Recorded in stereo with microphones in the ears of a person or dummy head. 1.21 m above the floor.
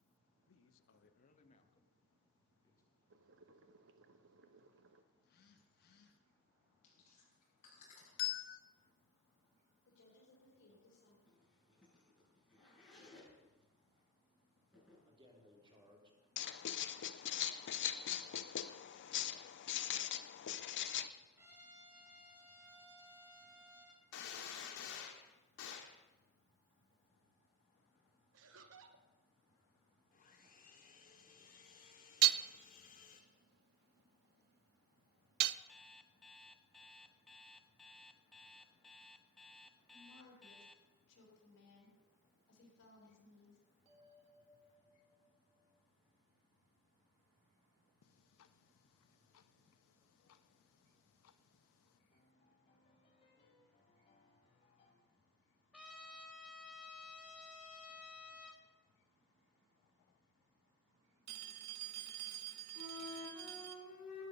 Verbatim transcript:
These are the early Malcolm. The judges of the field decide. Again, they charge.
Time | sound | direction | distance
0.5 | a man speaking | 65° left (ahead or behind) | 1.0 m
3.1 | boiling | 65° right (ahead or behind) | 0.9 m
5.1 | a phone buzzing | 55° left (ahead or behind) | 1.9 m
6.8 | chewing | 40° left (ahead or behind) | 6.5 m
8.2 | a bell | 65° left (ahead or behind) | 1.0 m
9.8 | a woman speaking | 70° left (ahead or behind) | 5 m
11.3 | a zipper | centre (ahead or behind) | 8 m
15.1 | a man speaking | 25° right (ahead or behind) | 3.5 m
16.4 | writing | 55° left (ahead or behind) | 0.7 m
21.4 | a trumpet | 10° right (ahead or behind) | 4 m
24.1 | a gunshot | 80° left | 2.0 m
28.3 | laughter | 70° right (ahead or behind) | 1.0 m
30.1 | sawing | 40° left (ahead or behind) | 1.4 m
32.2 | hammering | 55° right (ahead or behind) | 0.5 m
35.7 | an alarm clock | 5° left (ahead or behind) | 0.8 m
39.9 | a woman speaking | 65° left (ahead or behind) | 6 m
43.9 | a bell | 30° right (ahead or behind) | 3 m
48.0 | ticking | 70° left (ahead or behind) | 0.8 m
52.1 | a piano | 35° left (ahead or behind) | 3 m
55.7 | a trumpet | 10° right (ahead or behind) | 1.5 m
61.3 | a phone ringing | 60° right (ahead or behind) | 0.9 m
62.8 | a flute | 50° left (ahead or behind) | 6.5 m